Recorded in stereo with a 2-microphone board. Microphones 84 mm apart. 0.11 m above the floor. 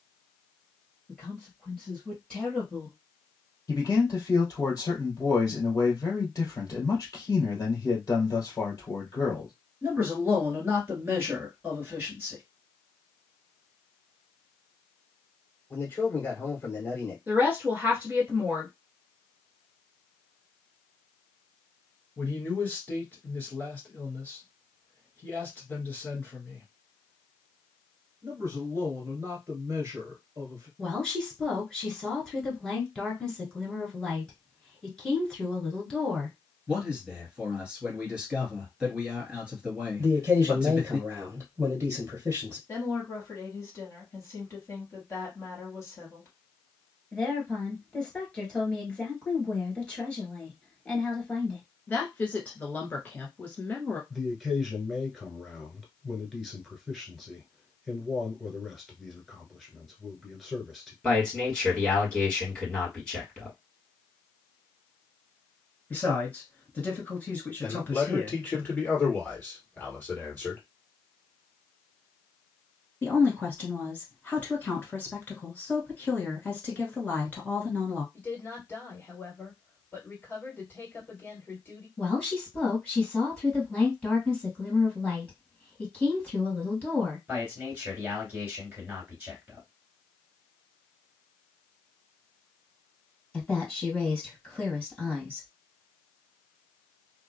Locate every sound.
1.1 s a man speaking: 10° left (ahead or behind), 1.8 m
3.7 s a man speaking: 35° left (ahead or behind), 2.0 m
9.8 s a man speaking: 25° right (ahead or behind), 1.9 m
15.7 s a man speaking: 25° left (ahead or behind), 2 m
17.3 s a woman speaking: 25° right (ahead or behind), 1.3 m
22.2 s a man speaking: 20° left (ahead or behind), 1.2 m
28.2 s a man speaking: 35° right (ahead or behind), 1.5 m
30.8 s a woman speaking: 5° left (ahead or behind), 1.2 m
36.7 s a man speaking: 15° right (ahead or behind), 1.6 m
40.0 s a man speaking: 30° right (ahead or behind), 1.5 m
42.7 s a woman speaking: 35° left (ahead or behind), 2 m
47.1 s a woman speaking: 10° left (ahead or behind), 1.8 m
51.9 s a woman speaking: 20° left (ahead or behind), 1.1 m
54.1 s a man speaking: centre (ahead or behind), 1.2 m
61.0 s a man speaking: 10° left (ahead or behind), 2.5 m
65.9 s a man speaking: 20° left (ahead or behind), 1.3 m
67.6 s a man speaking: 20° left (ahead or behind), 2 m
73.0 s a woman speaking: 20° left (ahead or behind), 1.3 m
78.1 s a woman speaking: 25° left (ahead or behind), 2.5 m
82.0 s a woman speaking: 20° left (ahead or behind), 2.5 m
87.3 s a man speaking: 20° right (ahead or behind), 1.9 m
93.3 s a woman speaking: 20° left (ahead or behind), 2.5 m